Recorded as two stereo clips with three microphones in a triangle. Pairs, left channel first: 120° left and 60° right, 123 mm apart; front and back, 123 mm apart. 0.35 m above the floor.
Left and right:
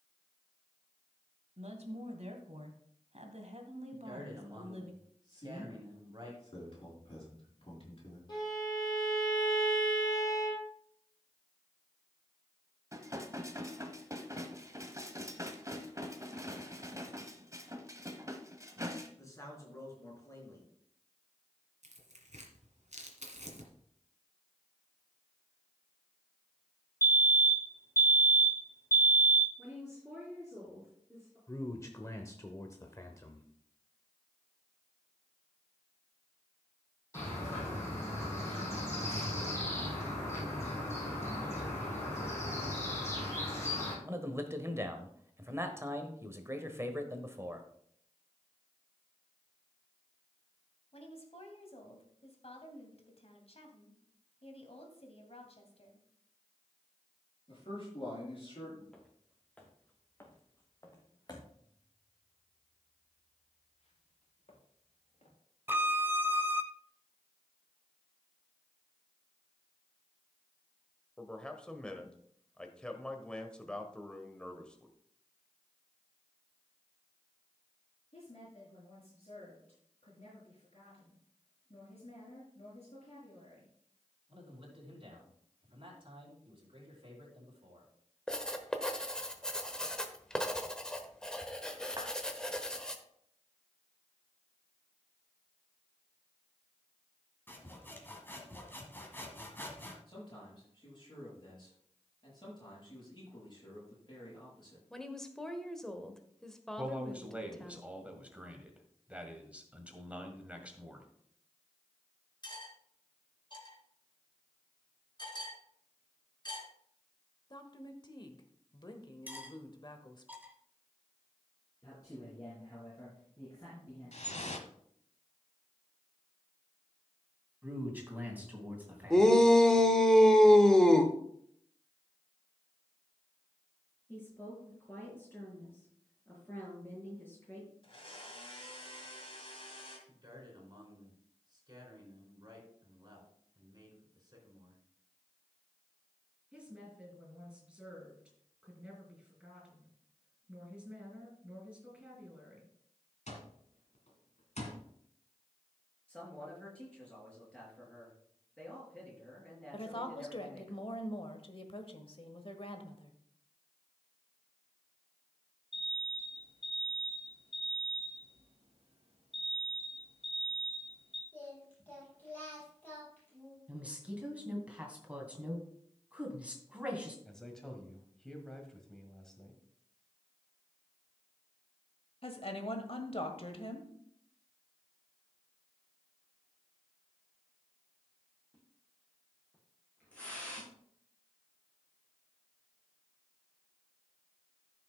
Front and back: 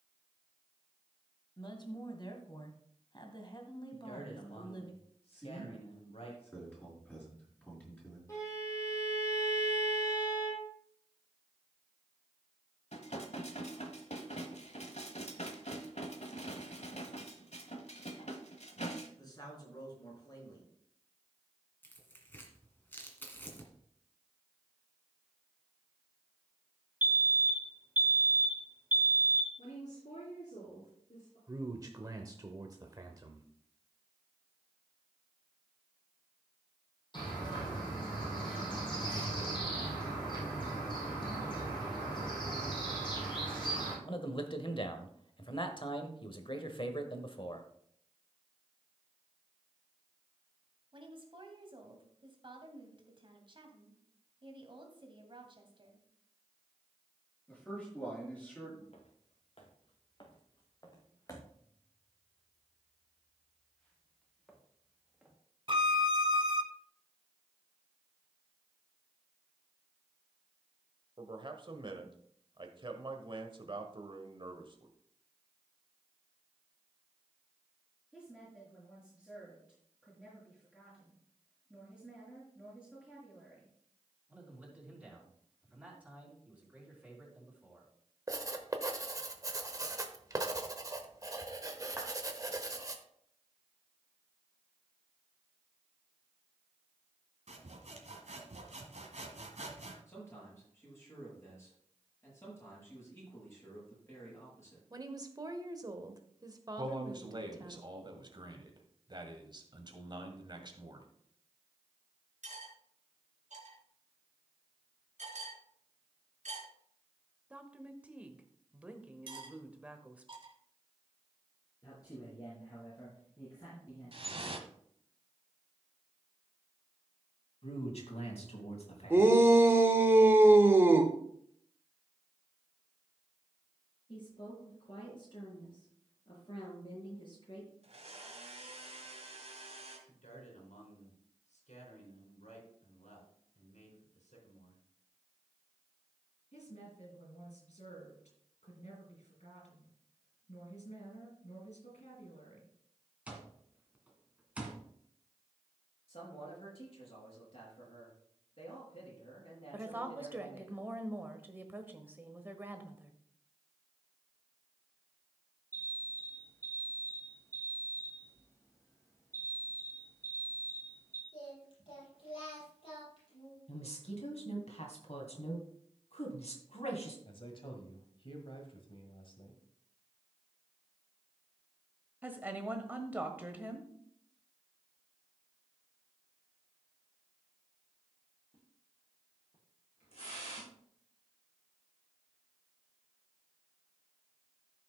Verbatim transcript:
Much more, therefore, have the heavenly Darted bodies of the among living. them, See? scattering them right. said a tall peasant, pointing to them. The sounds arose more plainly. When he was four years old, his father Scrooge glanced towards the phantom. One of them lifted him down, and from that time he was a greater favorite than before. When he was four years old, his father moved to the town of Chatham, near the old city of Rochester. The first line is certain. For perhaps a minute, I kept my glance about the room nervously. His method, when once observed, could never be forgotten, nor his manner, nor his vocabulary. One of them lifted him down, and from that time he was a greater favorite than before. Sometimes she was sure of this, and sometimes she was equally sure of the very opposite. When he was four years old, his father Twelve hours moved to the delay was town. all that was granted, that is, until nine the next morning. Doctor McTeague, blinking in the blue tobacco smoke. Got to it again, however, the exact began. Scrooge glanced towards the phantom. Ooh! He spoke with quiet sternness, a frown bending his straight. Darted among them, scattering them right and left, and made for the sycamore. His method, when once observed, could never be forgotten, nor his manner, nor his vocabulary. Some one of her teachers always looked out for her. They all pitied her, and But her thought was directed more and more to the approaching scene with her grandmother. No mosquitoes, no passports, no... Goodness gracious. As I tell you, he arrived with me last night. Has anyone undoctored him?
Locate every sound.
1.6 s a woman speaking: 45° right, 1.9 m
3.9 s a man speaking: 10° right, 2 m
5.3 s a man speaking: 75° left, 6 m
8.3 s a violin: 65° left, 5 m
12.9 s dishes clattering: straight ahead, 1.2 m
19.2 s a man speaking: 55° left, 4 m
21.8 s tearing paper: 75° right, 1.9 m
27.0 s a fire alarm: 120° left, 2.5 m
29.6 s a woman speaking: 25° left, 4.5 m
31.5 s a man speaking: 160° left, 0.9 m
37.1 s a bird: 50° left, 5.5 m
44.0 s a man speaking: straight ahead, 1.2 m
50.9 s a woman speaking: 140° left, 2 m
57.5 s a man speaking: 80° left, 5.5 m
58.9 s footsteps: 35° left, 2.5 m; by 65.3 s 90° left, 4 m
65.7 s a violin: 135° right, 0.6 m
71.2 s a man speaking: 160° right, 1.3 m
78.1 s a woman speaking: 80° left, 5 m
84.3 s a man speaking: 105° right, 4.5 m
88.3 s writing: 160° right, 1.0 m
92.0 s a clap: 115° right, 2.5 m
97.5 s sawing: 170° right, 1.8 m
100.1 s a man speaking: 70° left, 6.5 m
104.9 s a woman speaking: 155° right, 1.1 m
106.8 s a man speaking: 140° right, 1.8 m
112.4 s cutlery clinking: 175° left, 3 m
117.5 s a woman speaking: 105° left, 1.1 m
119.3 s cutlery clinking: 135° right, 1.8 m
121.8 s a man speaking: 60° left, 5 m
124.1 s dripping: 140° left, 1.0 m
127.6 s a man speaking: 15° left, 3 m
129.1 s a shout: 165° right, 1.0 m
134.1 s a woman speaking: 45° left, 6 m
137.8 s a blender: 160° left, 2.0 m
140.1 s a man speaking: straight ahead, 3 m
146.5 s a woman speaking: 20° left, 5 m
153.3 s an alarm clock: 100° left, 2 m
156.1 s a man speaking: 40° left, 5.5 m
159.7 s a woman speaking: 110° left, 1.2 m
165.7 s an alarm: 60° right, 2.5 m
171.3 s singing: 45° left, 6 m
173.7 s a woman speaking: 15° left, 2.5 m
177.2 s a man speaking: 35° left, 1.5 m
182.2 s a woman speaking: 110° left, 1.5 m
188.5 s a splash: 40° left, 4 m